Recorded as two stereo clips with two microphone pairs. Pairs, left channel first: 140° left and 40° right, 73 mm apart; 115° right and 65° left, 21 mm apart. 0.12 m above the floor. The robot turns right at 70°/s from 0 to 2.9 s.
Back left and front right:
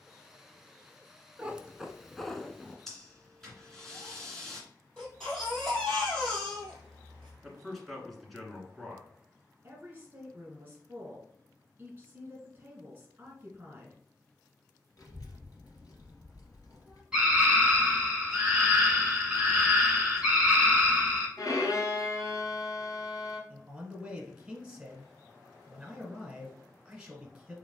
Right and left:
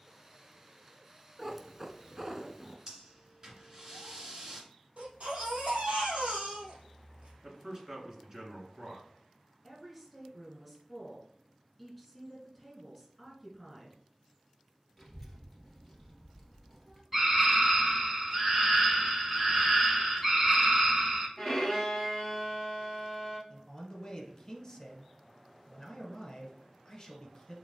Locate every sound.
1.4 s a cat meowing: 5° right, 0.6 m; by 2.8 s 95° left, 0.6 m
2.9 s breathing: 60° left, 1.9 m; by 4.6 s 65° left, 1.9 m
5.0 s a baby crying: 65° left, 2.5 m
7.4 s a man speaking: 55° left, 1.4 m
9.6 s a woman speaking: 30° right, 1.3 m
15.0 s a child speaking: 140° left, 2.0 m
17.1 s a scream: 20° left, 1.4 m
21.4 s a violin: 155° left, 1.4 m
23.5 s a man speaking: 110° right, 1.2 m